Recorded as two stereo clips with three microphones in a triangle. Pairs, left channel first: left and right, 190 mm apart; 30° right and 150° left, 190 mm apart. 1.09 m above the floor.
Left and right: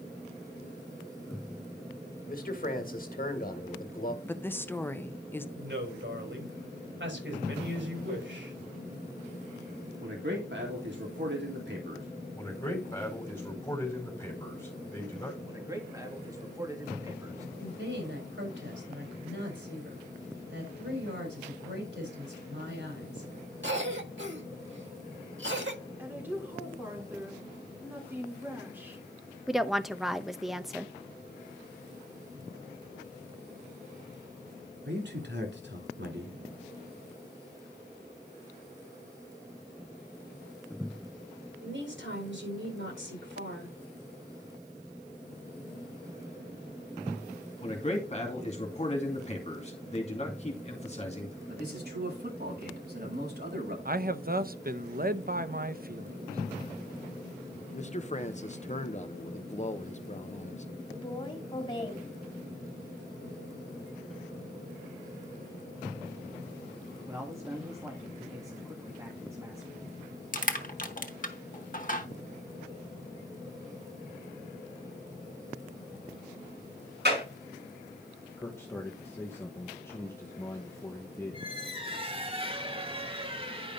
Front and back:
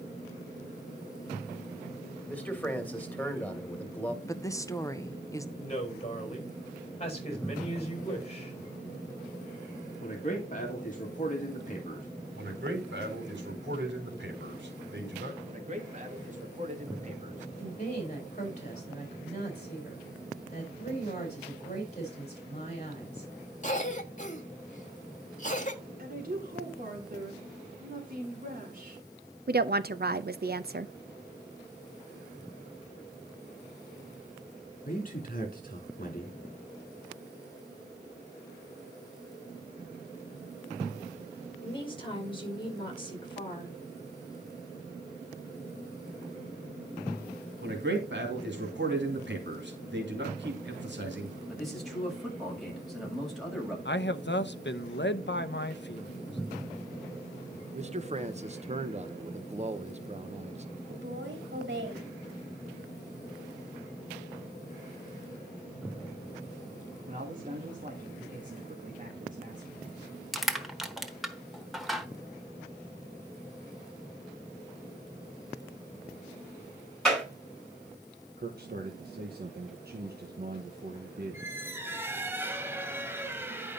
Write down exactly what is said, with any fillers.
Mister Francis turned on her with a glow. But this story is... No, darling. Ask as many as you wish. When a great battle is reported in the papers. When a great battle is reported in the papers, they do not... When a great battle is reported in the papers. In vain I protest that I could not see her. That three yards is a great distance from my eyes. And I do hope, Arthur, you're not being rash. We don't want to ride, was the answer. Are you too tired to talk, my dear? In these times, you need not seek far. When a great battle is reported in the papers, they do not keep emphasizing. But this is true of football games and of most other rugby. I have thus been led by my feelings. Mister Francis turned on him with a glow in his brown eyes. The boy obeyed. When all was done to his liking, he hastened quickly back to his master. Kirk started to say something, but changed his mind before he did.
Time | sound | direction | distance
2.3 | a man speaking | 50° left | 1.6 m
4.2 | a woman speaking | 25° left | 0.8 m
5.5 | a woman speaking | 85° right | 4.5 m
10.0 | a man speaking | 75° right | 1.8 m
12.3 | a man speaking | 165° left | 4 m
15.4 | a man speaking | 160° right | 2 m
17.6 | a woman speaking | 85° right | 3.5 m
23.6 | a cough | 80° right | 1.7 m
26.0 | a woman speaking | 170° right | 3.5 m
29.5 | a woman speaking | straight behind | 0.7 m
34.9 | a man speaking | 70° right | 3 m
41.6 | a woman speaking | 95° right | 5 m
47.6 | a man speaking | 140° left | 2.5 m
51.5 | a man speaking | 120° right | 7 m
53.9 | a man speaking | 50° right | 0.7 m
57.7 | a man speaking | 115° left | 0.9 m
60.9 | a woman speaking | 155° left | 3 m
67.1 | a man speaking | 165° right | 1.8 m
70.3 | crushing | 60° left | 1.0 m
77.0 | a clap | 115° right | 8.5 m
78.4 | a man speaking | 165° left | 1.3 m
81.3 | a squeak | 135° right | 1.2 m